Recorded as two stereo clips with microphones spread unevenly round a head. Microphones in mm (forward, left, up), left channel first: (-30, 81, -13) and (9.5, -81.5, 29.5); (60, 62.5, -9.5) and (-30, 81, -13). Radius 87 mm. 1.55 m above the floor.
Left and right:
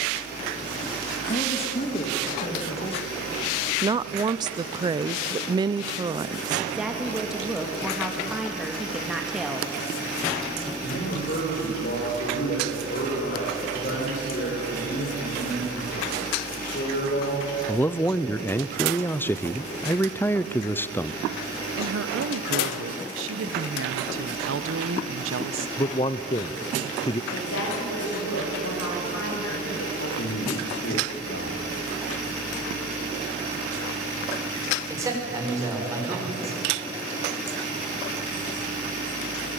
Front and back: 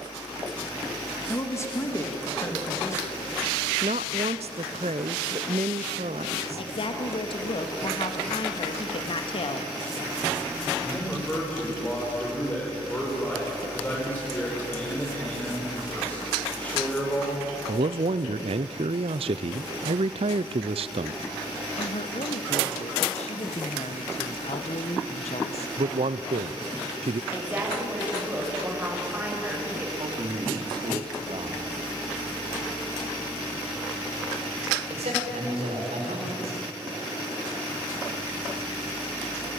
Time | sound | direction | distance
1.3 | a man speaking | 50° left | 2.5 m
3.8 | a woman speaking | 145° right | 0.6 m
6.6 | a woman speaking | 5° left | 1.8 m
10.8 | a man speaking | 60° left | 5.5 m
17.7 | a man speaking | 175° left | 0.6 m
21.8 | a woman speaking | 60° right | 1.2 m
25.8 | a man speaking | 165° left | 0.7 m
27.3 | a woman speaking | 95° left | 8.5 m
30.0 | a man speaking | 130° left | 3 m
34.9 | a man speaking | 150° right | 6 m